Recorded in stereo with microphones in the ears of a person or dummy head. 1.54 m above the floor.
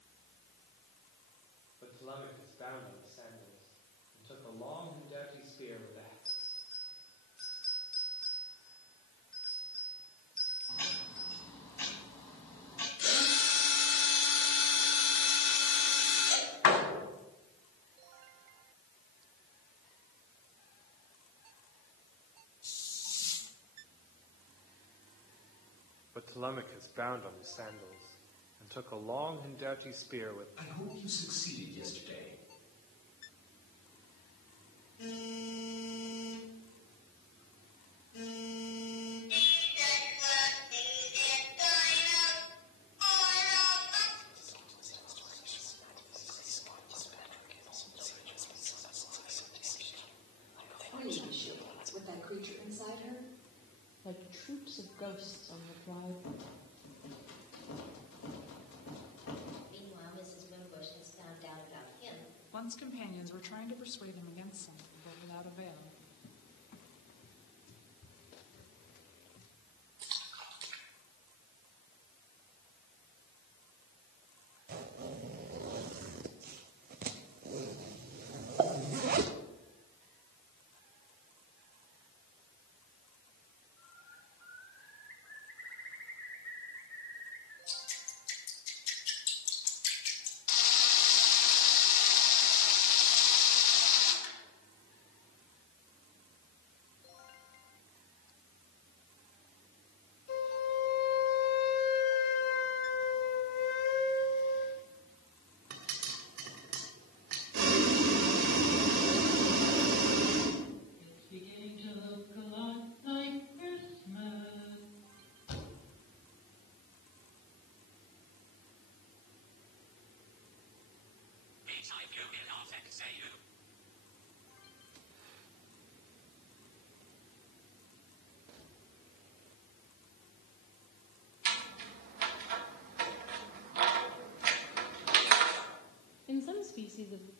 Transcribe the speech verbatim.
But Telemachus bound up his sandals, and took a long and doughty spear with a But Telemachus bound on his sandals, and took a long and doughty spear with... I hope you succeeded yesterday. Funny ship with that creature inside her. Like troops of ghosts on her flight. Meanwhile, Missus Wimbush has found out about him. One's companions were trying to persuade him against something, but without avail. In some species of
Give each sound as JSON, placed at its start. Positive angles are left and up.
{"t": 1.8, "sound": "a man speaking", "side_deg": 25, "distance_m": 2.0}
{"t": 6.2, "sound": "a bell", "side_deg": 5, "distance_m": 3.0}
{"t": 10.7, "sound": "ticking", "side_deg": 10, "distance_m": 3.0}
{"t": 13.0, "sound": "a drill", "side_deg": 70, "distance_m": 4.0}
{"t": 16.6, "sound": "a door slam", "side_deg": 70, "distance_m": 7.0}
{"t": 22.6, "sound": "a hiss", "side_deg": 15, "distance_m": 1.1}
{"t": 26.1, "sound": "a man speaking", "side_deg": -15, "distance_m": 0.7}
{"t": 30.6, "sound": "a man speaking", "side_deg": 75, "distance_m": 7.5}
{"t": 35.0, "sound": "a phone buzzing", "side_deg": 60, "distance_m": 4.5}
{"t": 39.3, "sound": "singing", "side_deg": 75, "distance_m": 3.0}
{"t": 44.2, "sound": "whispering", "side_deg": 35, "distance_m": 0.9}
{"t": 50.9, "sound": "a woman speaking", "side_deg": -25, "distance_m": 4.0}
{"t": 54.0, "sound": "a woman speaking", "side_deg": 20, "distance_m": 1.1}
{"t": 56.2, "sound": "a rattle", "side_deg": 70, "distance_m": 3.0}
{"t": 59.7, "sound": "a woman speaking", "side_deg": 45, "distance_m": 6.0}
{"t": 62.5, "sound": "a woman speaking", "side_deg": 90, "distance_m": 1.4}
{"t": 66.2, "sound": "a cupboard door", "side_deg": 45, "distance_m": 1.1}
{"t": 70.0, "sound": "a splash", "side_deg": -25, "distance_m": 1.4}
{"t": 74.7, "sound": "a zipper", "side_deg": -45, "distance_m": 0.9}
{"t": 78.6, "sound": "a pop", "side_deg": -20, "distance_m": 0.6}
{"t": 83.8, "sound": "a bird", "side_deg": 10, "distance_m": 4.0}
{"t": 87.7, "sound": "dripping", "side_deg": 75, "distance_m": 7.5}
{"t": 90.5, "sound": "a drill", "side_deg": 45, "distance_m": 2.5}
{"t": 94.2, "sound": "a clap", "side_deg": 70, "distance_m": 2.5}
{"t": 100.3, "sound": "a flute", "side_deg": 55, "distance_m": 1.5}
{"t": 105.7, "sound": "a pop", "side_deg": -50, "distance_m": 1.8}
{"t": 107.5, "sound": "boiling", "side_deg": -65, "distance_m": 3.0}
{"t": 111.0, "sound": "singing", "side_deg": 45, "distance_m": 5.0}
{"t": 115.5, "sound": "a thud", "side_deg": 80, "distance_m": 4.5}
{"t": 121.7, "sound": "whispering", "side_deg": -40, "distance_m": 0.6}
{"t": 128.6, "sound": "a thud", "side_deg": 75, "distance_m": 8.0}
{"t": 131.4, "sound": "scissors", "side_deg": -50, "distance_m": 1.4}
{"t": 136.3, "sound": "a woman speaking", "side_deg": 40, "distance_m": 0.6}